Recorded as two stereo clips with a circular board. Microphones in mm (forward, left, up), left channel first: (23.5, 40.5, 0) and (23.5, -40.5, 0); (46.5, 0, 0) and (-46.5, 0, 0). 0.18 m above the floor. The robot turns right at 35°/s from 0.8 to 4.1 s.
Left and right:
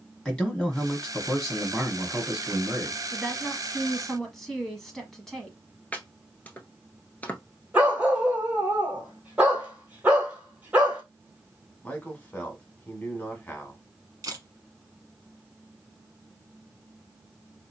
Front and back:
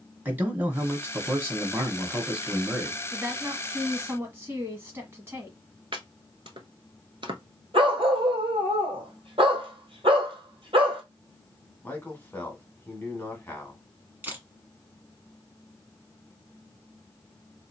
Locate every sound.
0.2 s a man speaking: 150° left, 1.2 m; by 3.0 s 135° right, 1.2 m
3.1 s a woman speaking: 135° left, 1.3 m; by 5.6 s 170° left, 1.3 m
5.9 s chopping: 160° left, 0.7 m
7.7 s a dog barking: 160° right, 1.7 m
11.8 s a man speaking: 45° left, 1.3 m
14.2 s a camera shutter: 115° right, 1.2 m